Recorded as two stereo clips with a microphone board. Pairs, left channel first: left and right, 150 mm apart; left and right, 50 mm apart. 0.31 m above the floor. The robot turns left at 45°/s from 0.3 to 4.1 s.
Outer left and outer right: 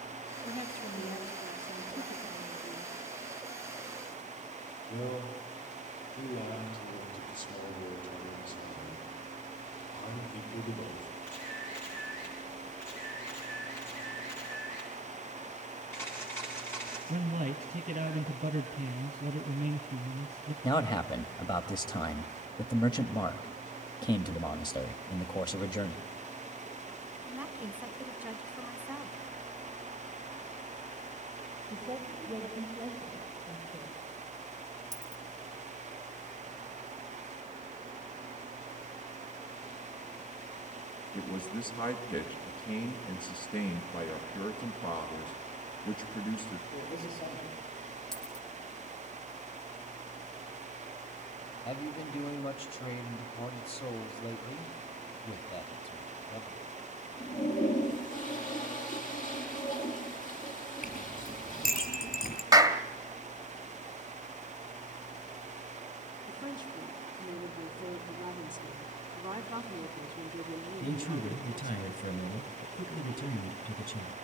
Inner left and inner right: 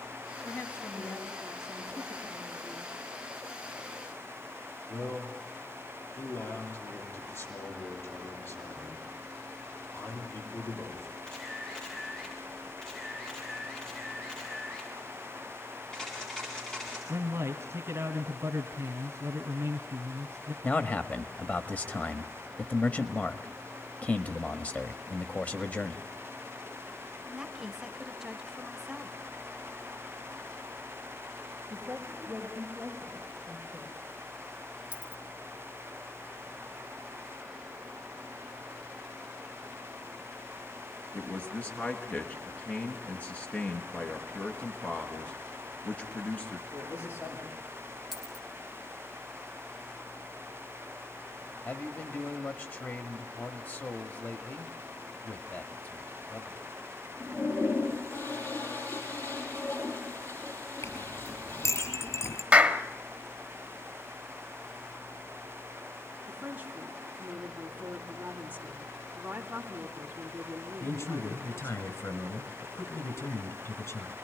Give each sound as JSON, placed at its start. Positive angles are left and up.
{"t": 0.5, "sound": "a woman speaking", "azimuth_deg": 140, "distance_m": 4.5}
{"t": 4.9, "sound": "a man speaking", "side_deg": 60, "distance_m": 8.0}
{"t": 11.3, "sound": "a camera shutter", "side_deg": 15, "distance_m": 9.0}
{"t": 17.1, "sound": "a man speaking", "side_deg": -60, "distance_m": 2.0}
{"t": 20.6, "sound": "a man speaking", "side_deg": 30, "distance_m": 1.1}
{"t": 27.3, "sound": "a woman speaking", "side_deg": -10, "distance_m": 1.1}
{"t": 31.7, "sound": "a woman speaking", "side_deg": -20, "distance_m": 5.5}
{"t": 34.9, "sound": "a dropped coin", "side_deg": -25, "distance_m": 2.5}
{"t": 41.1, "sound": "a man speaking", "side_deg": 30, "distance_m": 3.5}
{"t": 46.7, "sound": "a man speaking", "side_deg": 65, "distance_m": 9.5}
{"t": 48.1, "sound": "a dropped coin", "side_deg": 5, "distance_m": 3.0}
{"t": 51.6, "sound": "a man speaking", "side_deg": 40, "distance_m": 1.3}
{"t": 57.2, "sound": "a toilet flushing", "side_deg": 55, "distance_m": 5.0}
{"t": 60.8, "sound": "a clink", "side_deg": 75, "distance_m": 3.5}
{"t": 62.5, "sound": "a clap", "side_deg": -25, "distance_m": 1.4}
{"t": 66.3, "sound": "a woman speaking", "side_deg": -30, "distance_m": 3.0}
{"t": 70.8, "sound": "a man speaking", "side_deg": 75, "distance_m": 3.5}